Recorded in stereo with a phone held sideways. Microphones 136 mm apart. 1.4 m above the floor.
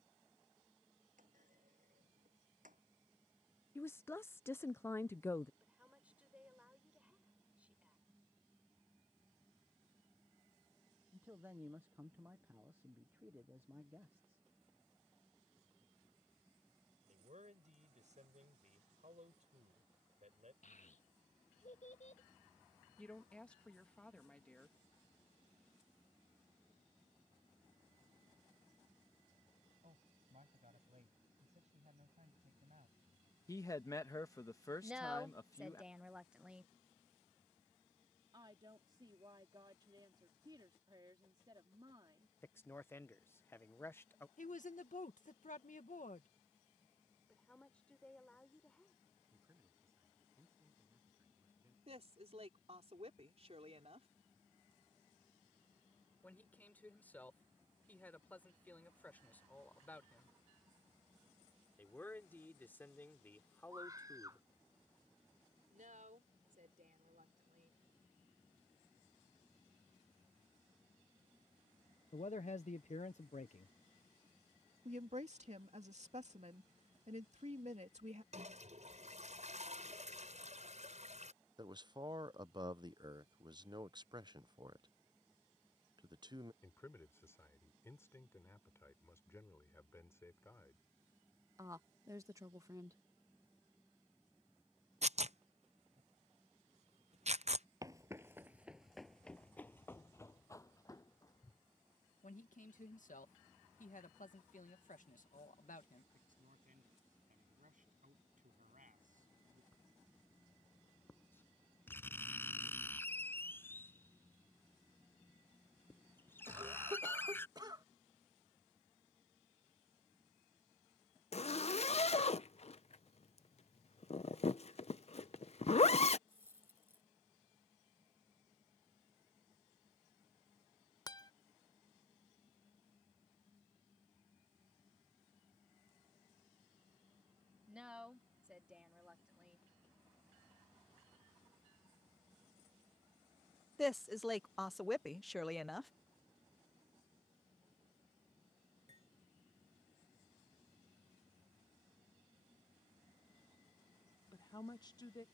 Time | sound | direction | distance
1.2 | a clunk | 85° right | ?
3.8 | a woman speaking | 20° left (ahead or behind) | ?
5.6 | a woman speaking | 10° right (ahead or behind) | ?
11.1 | a man speaking | 15° right (ahead or behind) | ?
17.1 | a man speaking | 65° right (ahead or behind) | ?
20.6 | a child speaking | 65° left (ahead or behind) | ?
23.0 | a woman speaking | 10° left (ahead or behind) | ?
29.8 | a man speaking | 65° right (ahead or behind) | ?
33.5 | a man speaking | 25° left (ahead or behind) | ?
34.8 | a woman speaking | 5° right (ahead or behind) | ?
38.3 | a woman speaking | 35° right (ahead or behind) | ?
42.4 | a man speaking | 20° left (ahead or behind) | ?
44.4 | a woman speaking | 75° left (ahead or behind) | ?
47.3 | a woman speaking | 10° left (ahead or behind) | ?
49.3 | a man speaking | 20° right (ahead or behind) | ?
51.9 | a woman speaking | 50° right (ahead or behind) | ?
56.2 | a man speaking | 15° left (ahead or behind) | ?
61.8 | a man speaking | 15° left (ahead or behind) | ?
63.7 | a scream | 25° right (ahead or behind) | ?
65.7 | a woman speaking | 80° right | ?
72.1 | a man speaking | 65° left (ahead or behind) | ?
74.8 | a woman speaking | 60° right (ahead or behind) | ?
78.3 | a toilet flushing | 65° right (ahead or behind) | ?
81.6 | a man speaking | 35° right (ahead or behind) | ?
86.6 | a man speaking | 20° left (ahead or behind) | ?
91.6 | a woman speaking | 25° right (ahead or behind) | ?
95.0 | tearing paper | 60° right (ahead or behind) | ?
97.8 | footsteps | 25° right (ahead or behind) | ?
102.2 | a man speaking | 80° left | ?
106.1 | a man speaking | 85° right | ?
109.7 | writing | 15° left (ahead or behind) | ?
116.5 | a cough | 30° right (ahead or behind) | ?
121.3 | a zipper | 55° left (ahead or behind) | ?
126.3 | a dropped coin | 15° right (ahead or behind) | ?
131.1 | a guitar | 30° left (ahead or behind) | ?
137.7 | a woman speaking | 5° right (ahead or behind) | ?
143.8 | a woman speaking | centre (ahead or behind) | ?
148.9 | cutlery clinking | 60° right (ahead or behind) | ?
154.3 | a woman speaking | 30° left (ahead or behind) | ?